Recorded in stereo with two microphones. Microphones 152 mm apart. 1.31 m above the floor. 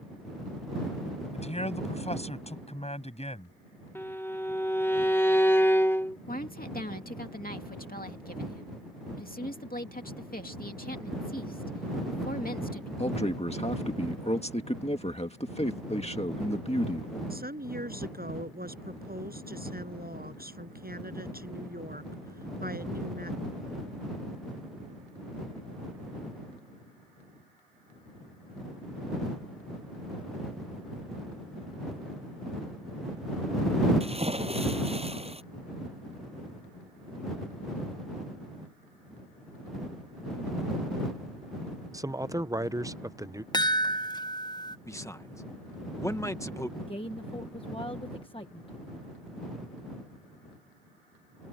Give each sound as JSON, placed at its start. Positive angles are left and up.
{"t": 1.3, "sound": "a man speaking", "side_deg": 45}
{"t": 4.0, "sound": "a violin", "side_deg": 15}
{"t": 6.3, "sound": "a woman speaking", "side_deg": 75}
{"t": 13.0, "sound": "a man speaking", "side_deg": 45}
{"t": 17.3, "sound": "a woman speaking", "side_deg": -85}
{"t": 34.0, "sound": "a splash", "side_deg": -40}
{"t": 41.9, "sound": "a man speaking", "side_deg": -25}
{"t": 43.5, "sound": "a chime", "side_deg": 25}
{"t": 44.9, "sound": "a man speaking", "side_deg": 20}
{"t": 46.8, "sound": "a woman speaking", "side_deg": 35}